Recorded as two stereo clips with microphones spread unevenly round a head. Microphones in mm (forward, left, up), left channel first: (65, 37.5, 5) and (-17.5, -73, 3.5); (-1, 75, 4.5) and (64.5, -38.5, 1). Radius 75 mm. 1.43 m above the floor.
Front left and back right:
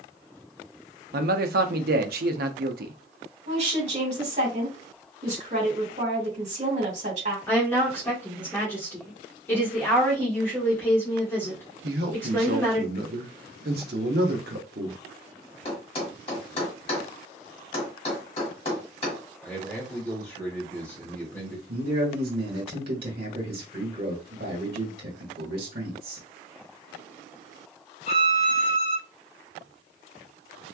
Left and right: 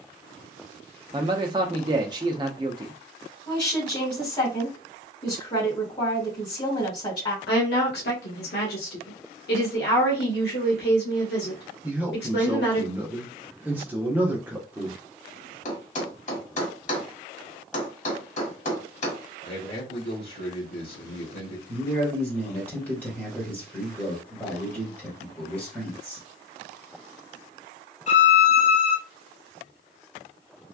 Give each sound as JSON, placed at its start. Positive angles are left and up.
{"t": 1.1, "sound": "a man speaking", "azimuth_deg": -125, "distance_m": 0.7}
{"t": 3.5, "sound": "a woman speaking", "azimuth_deg": -175, "distance_m": 2.0}
{"t": 7.5, "sound": "a woman speaking", "azimuth_deg": 130, "distance_m": 1.5}
{"t": 11.8, "sound": "a man speaking", "azimuth_deg": -140, "distance_m": 1.0}
{"t": 15.7, "sound": "a thud", "azimuth_deg": 105, "distance_m": 1.7}
{"t": 19.4, "sound": "a man speaking", "azimuth_deg": 135, "distance_m": 1.2}
{"t": 21.7, "sound": "a man speaking", "azimuth_deg": -160, "distance_m": 1.9}
{"t": 28.1, "sound": "a violin", "azimuth_deg": 100, "distance_m": 1.0}